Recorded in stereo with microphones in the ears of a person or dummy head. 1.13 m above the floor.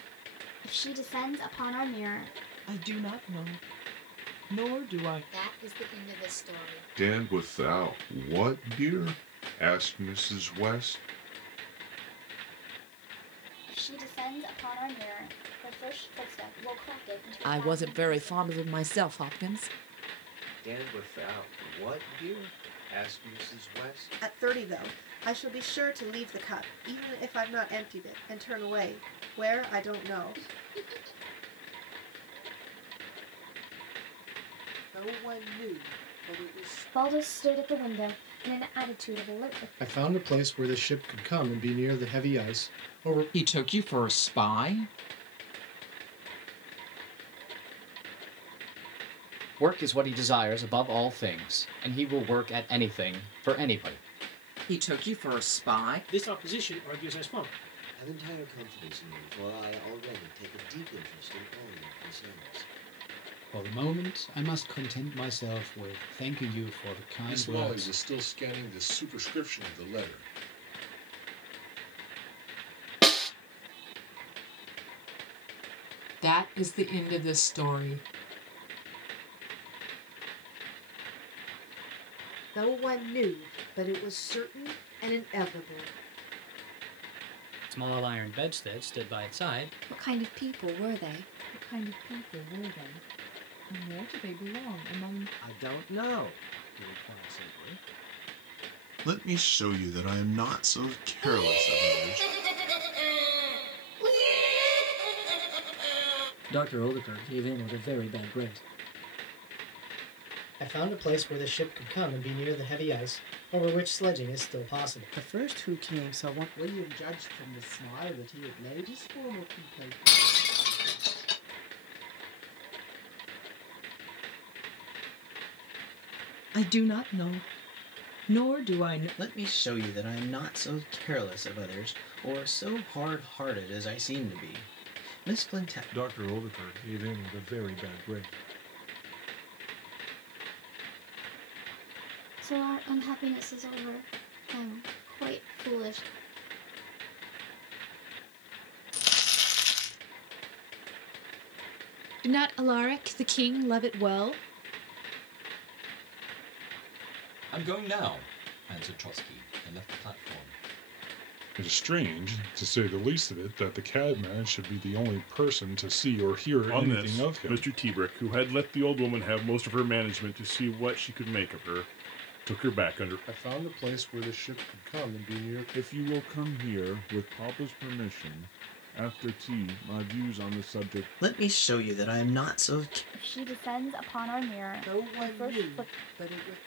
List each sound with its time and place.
0.6 s a woman speaking: 55° left (ahead or behind), 1.4 m
2.7 s a woman speaking: 30° right (ahead or behind), 1.1 m
5.3 s a woman speaking: 60° right (ahead or behind), 3 m
7.0 s a man speaking: 50° right (ahead or behind), 1.1 m
13.7 s a woman speaking: 30° left (ahead or behind), 2 m
17.4 s a woman speaking: 40° right (ahead or behind), 0.5 m
20.6 s a man speaking: 75° right (ahead or behind), 2.5 m
24.2 s a woman speaking: 75° right (ahead or behind), 2.5 m
30.4 s a giggle: 65° right (ahead or behind), 3.5 m
34.9 s a woman speaking: 80° right, 3 m
37.0 s a woman speaking: 85° right, 1.5 m
39.8 s a man speaking: 50° right (ahead or behind), 1.8 m
43.3 s a woman speaking: 30° left (ahead or behind), 1.2 m
49.6 s a man speaking: 20° right (ahead or behind), 1.5 m
54.7 s a woman speaking: 75° right (ahead or behind), 2.5 m
56.1 s a man speaking: 30° left (ahead or behind), 1.8 m
58.0 s a man speaking: 75° right (ahead or behind), 2.5 m
63.5 s a man speaking: 25° left (ahead or behind), 1.1 m
67.3 s a man speaking: 55° right (ahead or behind), 3 m
73.0 s a snare drum: centre (ahead or behind), 1.2 m
76.2 s a woman speaking: 75° left (ahead or behind), 1.4 m
82.5 s a woman speaking: 50° left (ahead or behind), 1.6 m
87.7 s a man speaking: 50° right (ahead or behind), 1.1 m
89.9 s a woman speaking: 75° right (ahead or behind), 1.5 m
91.5 s a woman speaking: 5° left (ahead or behind), 1.4 m
95.4 s a man speaking: 70° left (ahead or behind), 0.7 m
99.0 s a man speaking: 70° right (ahead or behind), 1.7 m
101.2 s laughter: 80° right, 2 m
106.5 s a man speaking: 25° left (ahead or behind), 1.3 m
110.6 s a man speaking: 35° left (ahead or behind), 2 m
115.2 s a man speaking: 55° right (ahead or behind), 0.9 m
116.6 s a woman speaking: 45° left (ahead or behind), 1.7 m
120.1 s breaking glass: 50° left (ahead or behind), 0.6 m
126.5 s a woman speaking: 50° left (ahead or behind), 0.8 m
129.2 s a man speaking: 5° left (ahead or behind), 1.4 m
135.9 s a man speaking: 10° right (ahead or behind), 1.1 m
142.4 s a woman speaking: 90° right, 1.6 m
148.9 s crumpling: 60° left (ahead or behind), 1.0 m
152.2 s a woman speaking: 55° right (ahead or behind), 1.0 m
157.5 s a man speaking: 45° right (ahead or behind), 2.5 m
161.6 s a man speaking: 35° right (ahead or behind), 1.1 m
166.7 s a man speaking: 15° right (ahead or behind), 0.6 m
173.3 s a man speaking: 20° right (ahead or behind), 1.6 m
175.7 s a man speaking: 30° right (ahead or behind), 0.5 m
181.2 s a man speaking: 60° left (ahead or behind), 1.0 m
183.1 s a woman speaking: 5° left (ahead or behind), 0.7 m
184.8 s a woman speaking: 65° right (ahead or behind), 1.7 m